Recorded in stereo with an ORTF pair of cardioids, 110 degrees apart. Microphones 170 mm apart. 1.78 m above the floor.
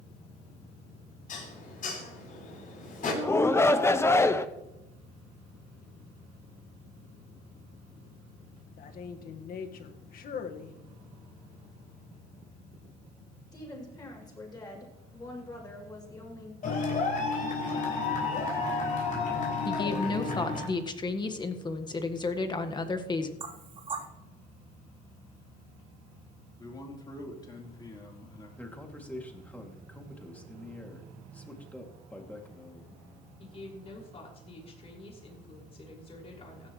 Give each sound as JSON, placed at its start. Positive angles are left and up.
{"t": 1.3, "sound": "dishes clattering", "azimuth_deg": 55, "distance_m": 8.0}
{"t": 3.2, "sound": "a shout", "azimuth_deg": 15, "distance_m": 1.0}
{"t": 8.8, "sound": "a woman speaking", "azimuth_deg": 60, "distance_m": 1.8}
{"t": 13.5, "sound": "a woman speaking", "azimuth_deg": 25, "distance_m": 7.5}
{"t": 16.6, "sound": "a clap", "azimuth_deg": 50, "distance_m": 6.5}
{"t": 19.6, "sound": "a woman speaking", "azimuth_deg": 25, "distance_m": 1.6}
{"t": 23.4, "sound": "knocking", "azimuth_deg": -30, "distance_m": 4.0}
{"t": 26.6, "sound": "a man speaking", "azimuth_deg": 25, "distance_m": 4.0}
{"t": 28.6, "sound": "a man speaking", "azimuth_deg": 10, "distance_m": 2.5}
{"t": 33.4, "sound": "a woman speaking", "azimuth_deg": 35, "distance_m": 6.0}